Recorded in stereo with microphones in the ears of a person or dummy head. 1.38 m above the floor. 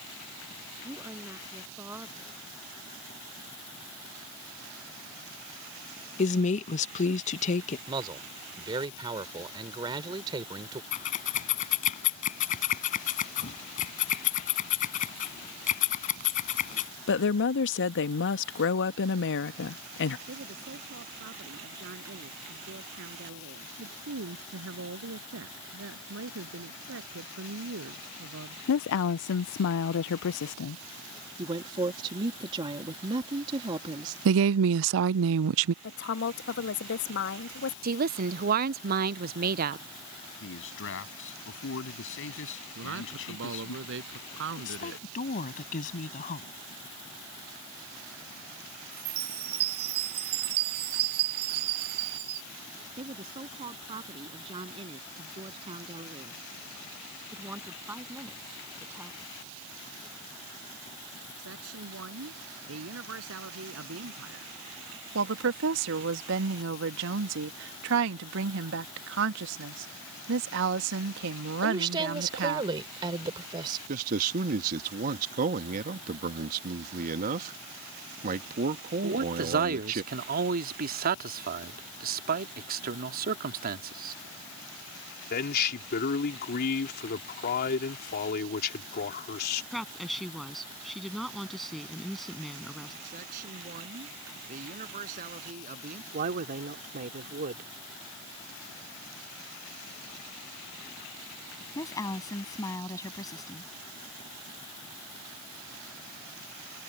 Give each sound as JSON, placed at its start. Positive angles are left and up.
{"t": 0.8, "sound": "a woman speaking", "side_deg": -10}
{"t": 6.2, "sound": "a woman speaking", "side_deg": 45}
{"t": 7.9, "sound": "a man speaking", "side_deg": -25}
{"t": 10.9, "sound": "scissors", "side_deg": 40}
{"t": 17.1, "sound": "a woman speaking", "side_deg": 80}
{"t": 20.3, "sound": "a woman speaking", "side_deg": -60}
{"t": 23.8, "sound": "a woman speaking", "side_deg": -75}
{"t": 28.7, "sound": "a woman speaking", "side_deg": 70}
{"t": 31.4, "sound": "a woman speaking", "side_deg": -25}
{"t": 34.2, "sound": "a woman speaking", "side_deg": -75}
{"t": 35.8, "sound": "a woman speaking", "side_deg": 60}
{"t": 37.8, "sound": "a woman speaking", "side_deg": -50}
{"t": 40.4, "sound": "a man speaking", "side_deg": 80}
{"t": 42.8, "sound": "a man speaking", "side_deg": -75}
{"t": 44.6, "sound": "a woman speaking", "side_deg": 50}
{"t": 48.9, "sound": "a chime", "side_deg": -35}
{"t": 53.0, "sound": "a woman speaking", "side_deg": -30}
{"t": 57.3, "sound": "a woman speaking", "side_deg": -15}
{"t": 61.4, "sound": "a man speaking", "side_deg": -90}
{"t": 65.2, "sound": "a woman speaking", "side_deg": -70}
{"t": 71.6, "sound": "a woman speaking", "side_deg": -25}
{"t": 73.9, "sound": "a man speaking", "side_deg": -45}
{"t": 79.0, "sound": "a man speaking", "side_deg": -50}
{"t": 85.3, "sound": "a man speaking", "side_deg": 60}
{"t": 89.7, "sound": "a woman speaking", "side_deg": 5}
{"t": 93.0, "sound": "a man speaking", "side_deg": -45}
{"t": 96.1, "sound": "a man speaking", "side_deg": -50}
{"t": 101.8, "sound": "a woman speaking", "side_deg": 25}